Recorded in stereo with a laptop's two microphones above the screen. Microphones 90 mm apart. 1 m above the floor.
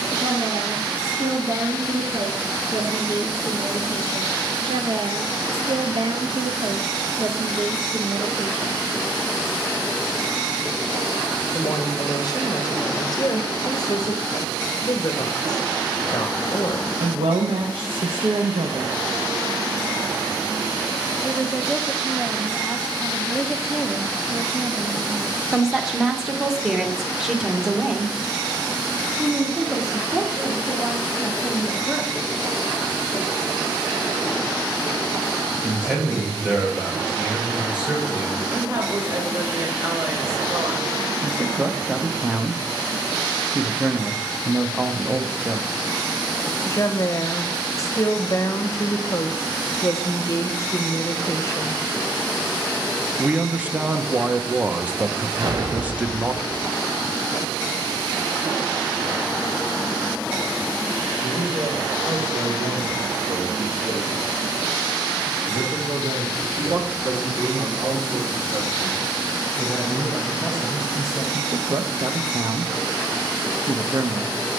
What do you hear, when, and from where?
0.1 s a woman speaking: 50° right (ahead or behind), 1.8 m
4.6 s a woman speaking: 70° right (ahead or behind), 0.9 m
11.5 s a woman speaking: 45° left (ahead or behind), 0.7 m
17.0 s a woman speaking: 75° right (ahead or behind), 0.7 m
21.2 s a woman speaking: 15° right (ahead or behind), 0.8 m
25.5 s a woman speaking: 5° right (ahead or behind), 1.2 m
29.2 s a woman speaking: 20° right (ahead or behind), 0.8 m
35.6 s a man speaking: 10° right (ahead or behind), 3.5 m
38.5 s a woman speaking: 35° right (ahead or behind), 1.2 m
41.2 s a man speaking: 15° right (ahead or behind), 0.5 m
46.6 s a woman speaking: 35° left (ahead or behind), 0.7 m
53.2 s a man speaking: 20° right (ahead or behind), 0.5 m
55.4 s an explosion: 45° right (ahead or behind), 1.4 m
61.1 s a man speaking: 70° right (ahead or behind), 1.5 m
66.6 s a man speaking: 40° right (ahead or behind), 2.5 m
69.6 s a man speaking: 10° left (ahead or behind), 1.4 m
71.3 s a man speaking: 40° right (ahead or behind), 0.5 m